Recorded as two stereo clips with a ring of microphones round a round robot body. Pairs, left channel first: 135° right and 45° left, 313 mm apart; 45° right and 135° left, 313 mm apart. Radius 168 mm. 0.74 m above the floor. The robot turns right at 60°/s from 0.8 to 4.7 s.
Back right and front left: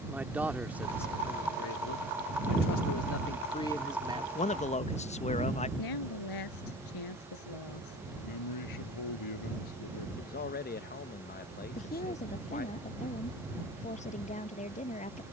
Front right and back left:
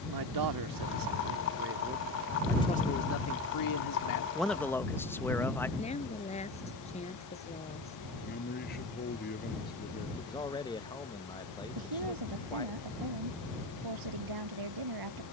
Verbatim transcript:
My daughter said the same thing bravely. I trust her with nothing free in his mouth. One of the locusts whereof I... Now the last chance is lost. Memory should hold the events of the day. He's already at home in my place. The heroes of Athena at home, before sitting down to their dinner after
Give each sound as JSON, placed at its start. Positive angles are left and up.
{"t": 0.1, "sound": "a man speaking", "azimuth_deg": 130}
{"t": 4.3, "sound": "a man speaking", "azimuth_deg": -135}
{"t": 5.8, "sound": "a woman speaking", "azimuth_deg": -115}
{"t": 8.2, "sound": "a man speaking", "azimuth_deg": -105}
{"t": 10.2, "sound": "a man speaking", "azimuth_deg": -110}
{"t": 11.7, "sound": "a woman speaking", "azimuth_deg": 155}